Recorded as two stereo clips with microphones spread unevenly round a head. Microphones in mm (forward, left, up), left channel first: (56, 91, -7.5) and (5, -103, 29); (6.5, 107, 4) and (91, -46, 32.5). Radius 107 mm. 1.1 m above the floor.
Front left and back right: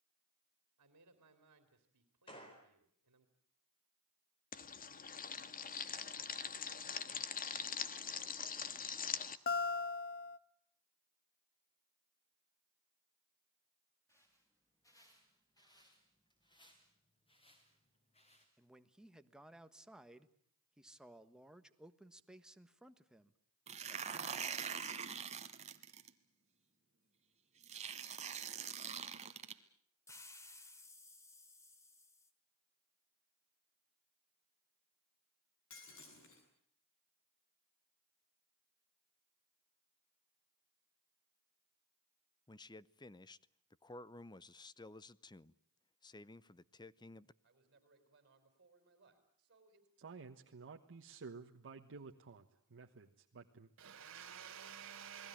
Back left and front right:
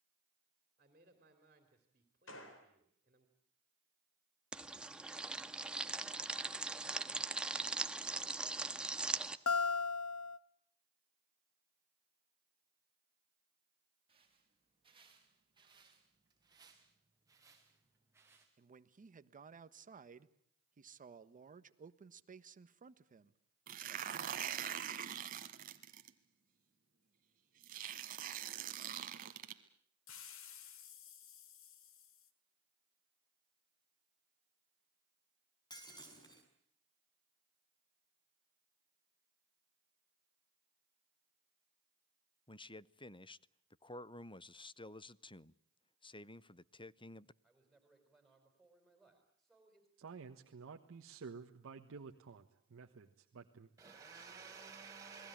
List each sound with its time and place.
0.8 s a man speaking: 120° right, 3 m
2.3 s a gunshot: 145° left, 4 m
4.5 s frying: 25° left, 1.2 m
9.5 s a guitar: 130° left, 0.7 m
14.1 s footsteps: 5° right, 7 m; by 18.5 s 15° left, 5.5 m
18.6 s a man speaking: 15° right, 1.4 m
23.7 s tearing paper: 65° right, 1.4 m
30.1 s a hiss: 155° left, 1.5 m
35.7 s breaking glass: 50° left, 7 m
42.5 s a man speaking: 110° left, 0.6 m
47.4 s a man speaking: 150° right, 5.5 m
50.0 s a man speaking: 70° right, 1.3 m
53.8 s a blender: 135° right, 2.5 m